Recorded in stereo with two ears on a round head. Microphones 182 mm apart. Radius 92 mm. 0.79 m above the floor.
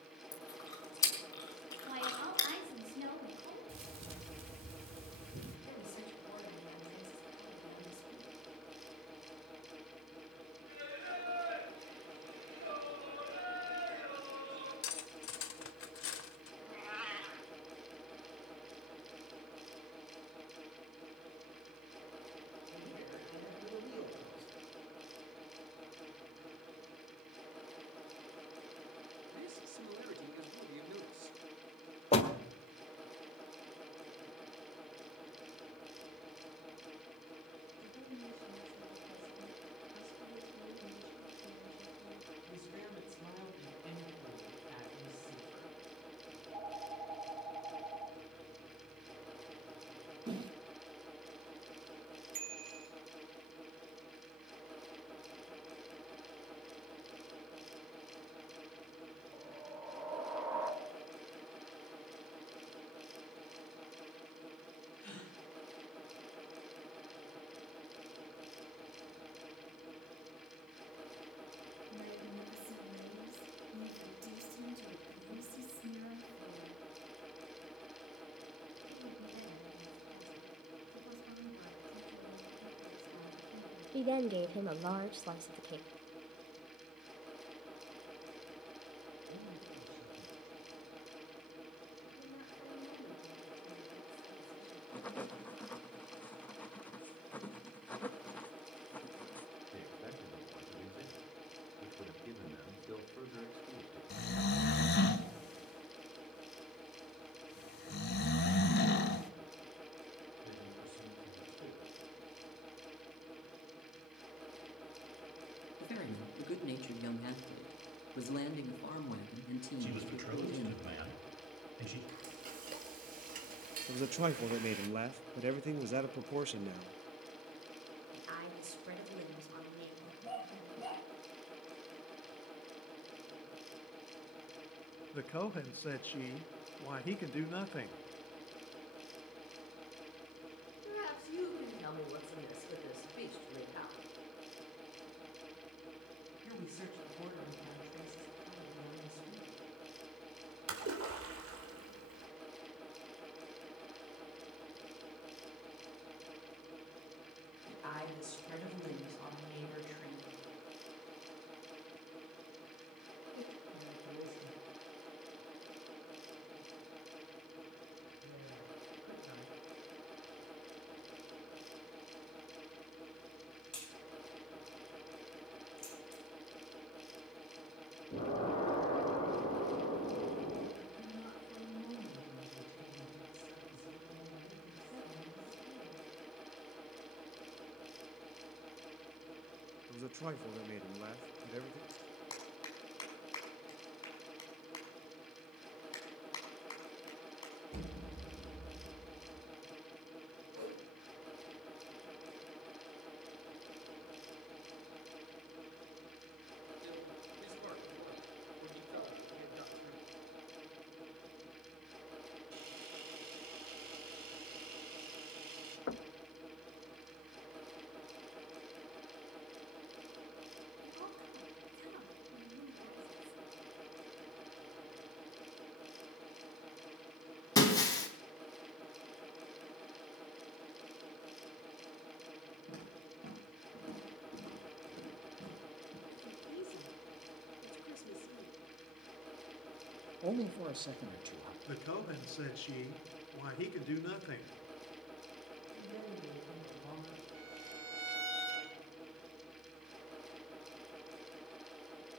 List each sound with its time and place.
0.3 s chewing: 15° left (ahead or behind), 4 m
1.9 s a woman speaking: 35° right (ahead or behind), 5.5 m
3.7 s a thud: 60° right (ahead or behind), 7.5 m
5.7 s a woman speaking: 20° left (ahead or behind), 5 m
10.7 s singing: 55° right (ahead or behind), 7.5 m
14.8 s cutlery clinking: 65° left (ahead or behind), 1.5 m
16.6 s a cat meowing: 5° right (ahead or behind), 1.9 m
22.7 s a man speaking: centre (ahead or behind), 9.5 m
29.3 s a man speaking: 65° right (ahead or behind), 1.8 m
32.1 s a door slam: 30° left (ahead or behind), 1.6 m
37.8 s a woman speaking: 15° right (ahead or behind), 7.5 m
42.5 s a man speaking: 5° right (ahead or behind), 6 m
46.3 s a phone ringing: 20° right (ahead or behind), 1.6 m
50.3 s a whoosh: 25° right (ahead or behind), 0.9 m
52.3 s a bicycle bell: 45° right (ahead or behind), 2.5 m
59.3 s a whoosh: 10° right (ahead or behind), 1.2 m
65.0 s a gasp: 5° left (ahead or behind), 6 m
71.9 s a woman speaking: 50° right (ahead or behind), 6 m
78.9 s a woman speaking: 75° right (ahead or behind), 5.5 m
83.9 s a woman speaking: 20° right (ahead or behind), 0.7 m
89.2 s a man speaking: 80° right, 5 m
92.0 s a woman speaking: 20° left (ahead or behind), 3 m
94.9 s writing: 10° left (ahead or behind), 0.8 m
99.7 s a man speaking: 10° right (ahead or behind), 2 m
104.1 s snoring: 55° left (ahead or behind), 1.4 m
110.4 s a man speaking: 25° right (ahead or behind), 4.5 m
115.8 s a man speaking: 45° left (ahead or behind), 2.0 m
119.8 s a man speaking: 55° right (ahead or behind), 6 m
122.1 s frying: 40° right (ahead or behind), 1.7 m
123.9 s a man speaking: 35° right (ahead or behind), 0.6 m
128.1 s a woman speaking: 60° right (ahead or behind), 3 m
130.0 s a dog barking: 5° right (ahead or behind), 9.5 m
135.1 s a man speaking: 10° left (ahead or behind), 0.8 m
140.8 s a woman speaking: 35° left (ahead or behind), 2.5 m
146.4 s a woman speaking: 5° right (ahead or behind), 7.5 m
150.7 s a splash: 75° right (ahead or behind), 3.5 m
157.7 s a woman speaking: 5° left (ahead or behind), 7 m
163.3 s a man speaking: 85° right, 6 m
168.2 s a woman speaking: 70° right (ahead or behind), 5 m
173.7 s a crack: centre (ahead or behind), 9 m
178.1 s an explosion: 25° left (ahead or behind), 5 m
180.8 s a woman speaking: 10° left (ahead or behind), 6 m
184.1 s a woman speaking: 20° right (ahead or behind), 8.5 m
189.9 s a man speaking: 15° right (ahead or behind), 0.6 m
191.9 s a clap: 20° left (ahead or behind), 6.5 m
197.7 s an explosion: 30° right (ahead or behind), 2.5 m
200.5 s a whoosh: 80° right, 4.5 m
206.8 s a man speaking: 55° right (ahead or behind), 3 m
208.9 s a piano: 70° right (ahead or behind), 5 m
212.5 s a camera shutter: 50° right (ahead or behind), 3.5 m
215.9 s knocking: 55° left (ahead or behind), 0.6 m
220.8 s a woman speaking: 40° right (ahead or behind), 2 m
227.6 s breaking glass: 15° left (ahead or behind), 3 m
232.7 s footsteps: 40° right (ahead or behind), 9.5 m; by 236.0 s 35° right (ahead or behind), 12.5 m
236.1 s a woman speaking: 65° left (ahead or behind), 2 m
240.2 s a man speaking: 25° right (ahead or behind), 1.5 m
241.7 s a man speaking: 70° left (ahead or behind), 2.0 m
245.7 s a woman speaking: centre (ahead or behind), 6.5 m
247.3 s a violin: 50° right (ahead or behind), 7.5 m